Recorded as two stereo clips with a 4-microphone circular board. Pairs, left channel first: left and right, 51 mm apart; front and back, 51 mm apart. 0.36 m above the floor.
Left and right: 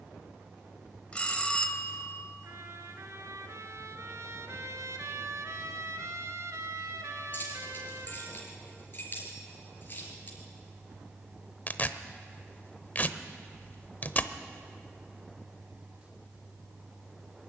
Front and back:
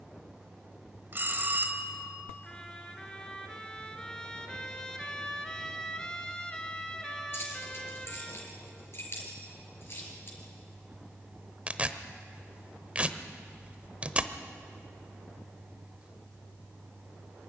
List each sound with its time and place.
1.1 s a bell: 150° left, 1.5 m
2.4 s a trumpet: 75° right, 1.9 m
7.3 s keys jangling: 40° left, 4.5 m
11.7 s tearing paper: 125° left, 0.8 m